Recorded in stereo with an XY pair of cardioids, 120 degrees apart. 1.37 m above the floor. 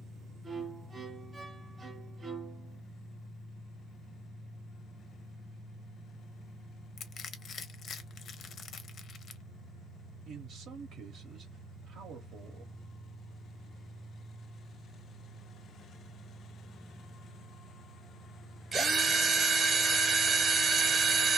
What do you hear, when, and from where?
0.4 s a violin: 20° right, 0.8 m
7.0 s crushing: 50° left, 0.5 m
10.3 s a man speaking: 70° right, 0.7 m
18.7 s a drill: 35° right, 0.8 m